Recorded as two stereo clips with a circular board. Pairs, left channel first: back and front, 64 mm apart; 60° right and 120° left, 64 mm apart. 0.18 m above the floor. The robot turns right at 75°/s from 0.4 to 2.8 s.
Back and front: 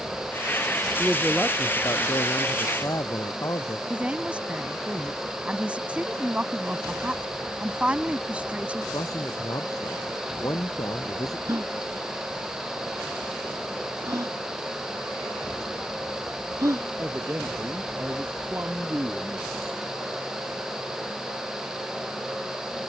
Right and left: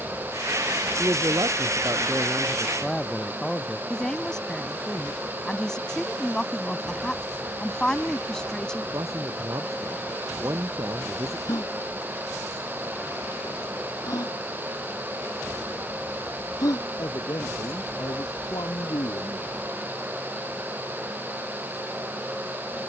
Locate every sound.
1.0 s a man speaking: 75° left; by 3.8 s 150° right
3.9 s a woman speaking: 5° right
8.9 s a man speaking: 150° left
11.5 s a gasp: 40° right
17.0 s a man speaking: 60° right